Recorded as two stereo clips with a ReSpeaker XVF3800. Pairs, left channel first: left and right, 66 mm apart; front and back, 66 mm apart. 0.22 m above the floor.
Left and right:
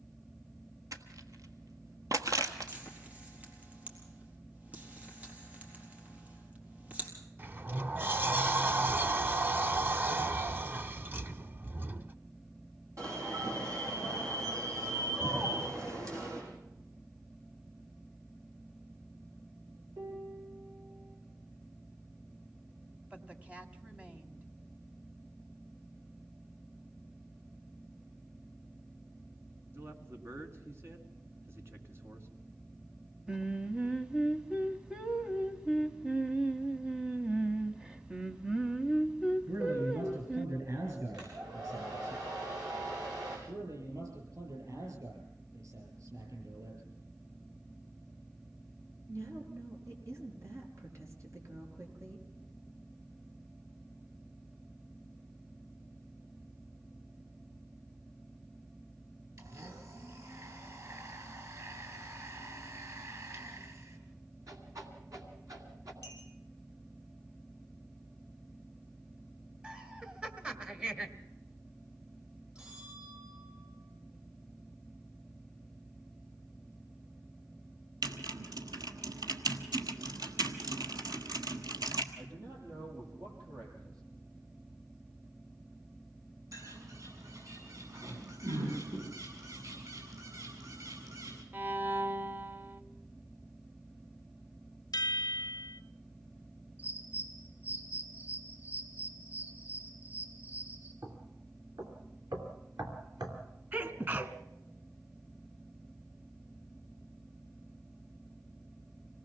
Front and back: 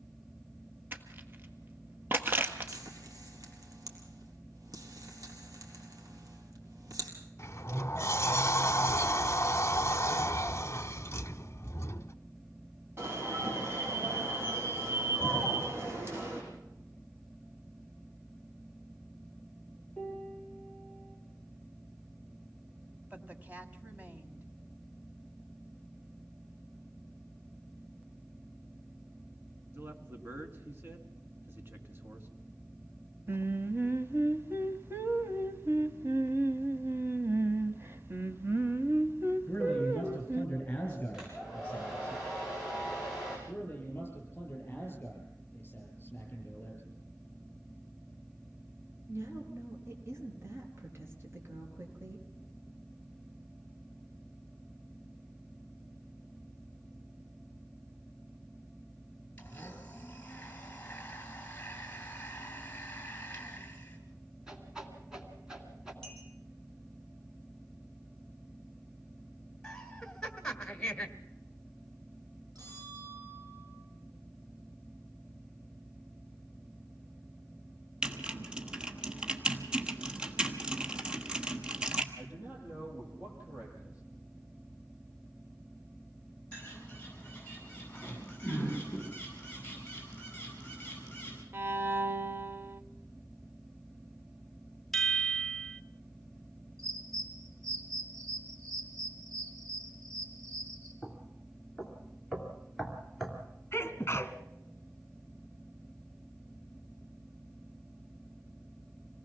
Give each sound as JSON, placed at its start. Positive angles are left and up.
{"t": 0.9, "sound": "crushing", "azimuth_deg": -120, "distance_m": 1.6}
{"t": 2.7, "sound": "frying", "azimuth_deg": -160, "distance_m": 4.0}
{"t": 7.4, "sound": "a sliding door", "azimuth_deg": -35, "distance_m": 0.6}
{"t": 13.0, "sound": "an alarm", "azimuth_deg": -130, "distance_m": 8.0}
{"t": 20.0, "sound": "a piano", "azimuth_deg": -85, "distance_m": 7.0}
{"t": 23.1, "sound": "a woman speaking", "azimuth_deg": -145, "distance_m": 1.5}
{"t": 29.7, "sound": "a man speaking", "azimuth_deg": -130, "distance_m": 2.0}
{"t": 33.3, "sound": "singing", "azimuth_deg": -160, "distance_m": 0.9}
{"t": 39.5, "sound": "a man speaking", "azimuth_deg": -65, "distance_m": 3.5}
{"t": 41.1, "sound": "a hair dryer", "azimuth_deg": -100, "distance_m": 8.0}
{"t": 43.5, "sound": "a man speaking", "azimuth_deg": -60, "distance_m": 9.0}
{"t": 49.1, "sound": "a woman speaking", "azimuth_deg": -130, "distance_m": 4.5}
{"t": 59.4, "sound": "a blender", "azimuth_deg": -65, "distance_m": 4.0}
{"t": 64.5, "sound": "a whoosh", "azimuth_deg": -100, "distance_m": 2.5}
{"t": 66.0, "sound": "a clink", "azimuth_deg": -80, "distance_m": 5.5}
{"t": 69.6, "sound": "laughter", "azimuth_deg": -55, "distance_m": 1.4}
{"t": 72.5, "sound": "a bell", "azimuth_deg": -160, "distance_m": 8.5}
{"t": 78.0, "sound": "typing on a keyboard", "azimuth_deg": -105, "distance_m": 1.4}
{"t": 82.1, "sound": "a man speaking", "azimuth_deg": -115, "distance_m": 7.5}
{"t": 86.5, "sound": "a bird", "azimuth_deg": -65, "distance_m": 8.0}
{"t": 91.5, "sound": "a violin", "azimuth_deg": -140, "distance_m": 0.5}
{"t": 94.9, "sound": "a chime", "azimuth_deg": 90, "distance_m": 0.6}
{"t": 96.8, "sound": "a bird", "azimuth_deg": -155, "distance_m": 3.0}
{"t": 101.0, "sound": "knocking", "azimuth_deg": -90, "distance_m": 3.0}
{"t": 103.7, "sound": "a sneeze", "azimuth_deg": -45, "distance_m": 1.9}